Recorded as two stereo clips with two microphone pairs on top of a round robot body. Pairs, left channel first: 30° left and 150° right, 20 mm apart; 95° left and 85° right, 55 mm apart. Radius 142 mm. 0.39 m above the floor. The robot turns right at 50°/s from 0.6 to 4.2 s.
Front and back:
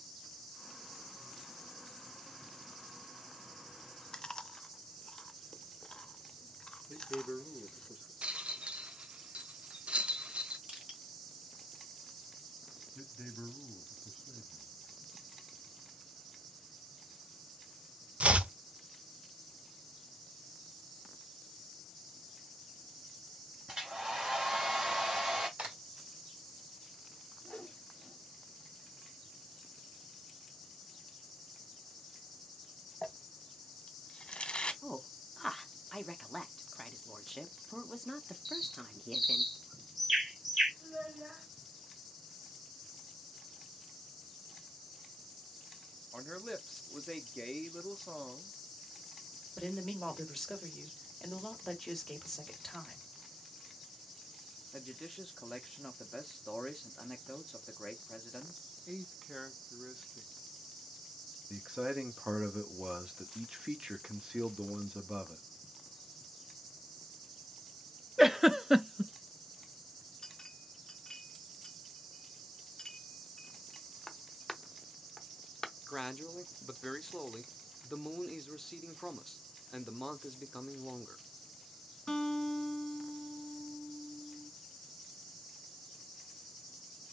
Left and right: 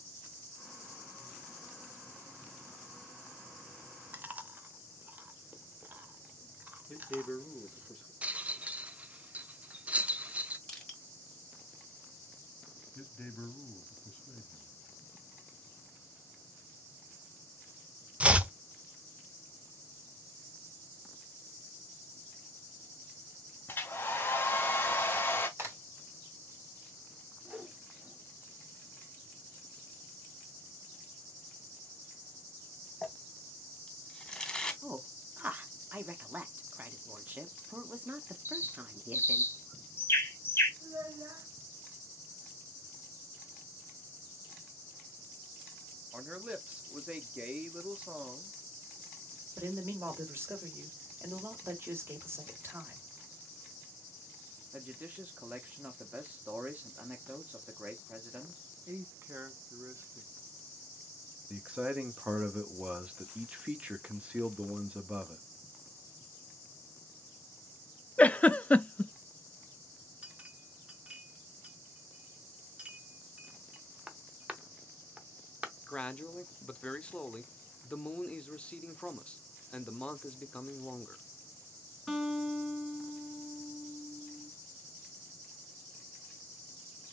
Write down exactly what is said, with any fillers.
Baby Rule was the first one. Baby Rule was the first version. Oh, ah, I recollect, cried his lordship, for it was not the first time he had been... On her lips was a gay little song. But in the meanwhile they'll discover you, and will not let you escape a second time. A judicious collection of the best stories and anecdotes of the great president. Eighth characteristic. The exciting part of it was that each feature concealed the ones above it. Gradually, but very slowly, the moon is receding from us, and the month is becoming longer.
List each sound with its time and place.
4.1 s chewing: 25° right, 0.5 m
6.9 s a man speaking: 165° right, 1.7 m
8.2 s a rattle: 150° right, 0.6 m
10.7 s crushing: 170° left, 1.8 m
12.9 s a man speaking: 60° left, 1.3 m
18.2 s chopping: 155° right, 0.5 m
23.7 s a hair dryer: 150° left, 0.7 m
25.6 s a crack: 125° right, 2.5 m
27.4 s a whoosh: 10° right, 0.8 m
33.0 s crumpling: 20° left, 1.0 m
34.8 s a woman speaking: 35° right, 1.0 m
38.5 s a bird: 125° left, 2 m
40.8 s a child speaking: 95° right, 1.2 m
46.1 s a man speaking: 25° right, 0.8 m
49.5 s a woman speaking: 45° right, 1.5 m
54.7 s a man speaking: 45° right, 1.0 m
58.9 s a man speaking: 60° right, 1.1 m
61.5 s a man speaking: 135° right, 1.0 m
68.2 s a giggle: 125° left, 0.5 m
70.2 s a clink: 15° right, 0.9 m
75.9 s a man speaking: 65° left, 0.8 m
82.1 s a guitar: 10° left, 1.4 m